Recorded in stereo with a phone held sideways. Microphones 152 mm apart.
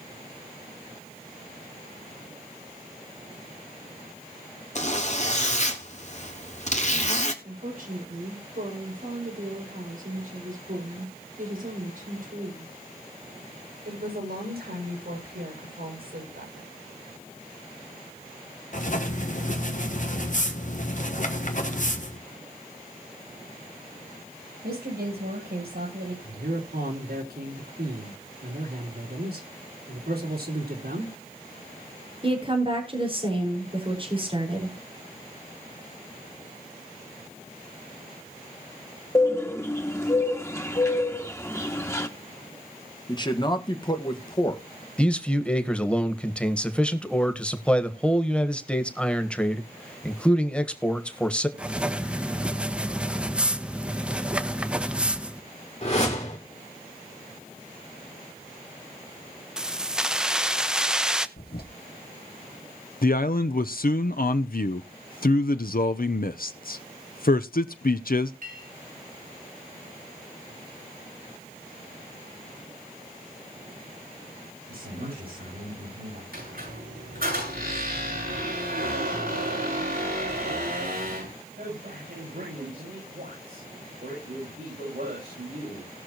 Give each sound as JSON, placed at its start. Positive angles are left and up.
{"t": 4.8, "sound": "a zipper", "side_deg": 45, "distance_m": 1.7}
{"t": 7.4, "sound": "a woman speaking", "side_deg": -60, "distance_m": 5.5}
{"t": 13.8, "sound": "a woman speaking", "side_deg": -80, "distance_m": 7.0}
{"t": 18.7, "sound": "writing", "side_deg": 55, "distance_m": 1.4}
{"t": 24.6, "sound": "a woman speaking", "side_deg": -90, "distance_m": 9.0}
{"t": 26.2, "sound": "a man speaking", "side_deg": -85, "distance_m": 3.5}
{"t": 32.2, "sound": "a woman speaking", "side_deg": -35, "distance_m": 5.0}
{"t": 39.1, "sound": "a bird", "side_deg": 20, "distance_m": 1.3}
{"t": 43.1, "sound": "a man speaking", "side_deg": 30, "distance_m": 1.6}
{"t": 45.0, "sound": "a man speaking", "side_deg": 5, "distance_m": 1.3}
{"t": 51.6, "sound": "writing", "side_deg": -5, "distance_m": 0.8}
{"t": 55.8, "sound": "a whoosh", "side_deg": 45, "distance_m": 3.5}
{"t": 59.6, "sound": "keys jangling", "side_deg": -5, "distance_m": 0.7}
{"t": 61.4, "sound": "a toilet flushing", "side_deg": 80, "distance_m": 1.7}
{"t": 63.0, "sound": "a man speaking", "side_deg": 70, "distance_m": 0.6}
{"t": 68.4, "sound": "a clink", "side_deg": -60, "distance_m": 5.0}
{"t": 74.7, "sound": "a man speaking", "side_deg": -75, "distance_m": 7.5}
{"t": 76.3, "sound": "a squeak", "side_deg": -65, "distance_m": 10.0}
{"t": 81.6, "sound": "a man speaking", "side_deg": -65, "distance_m": 9.5}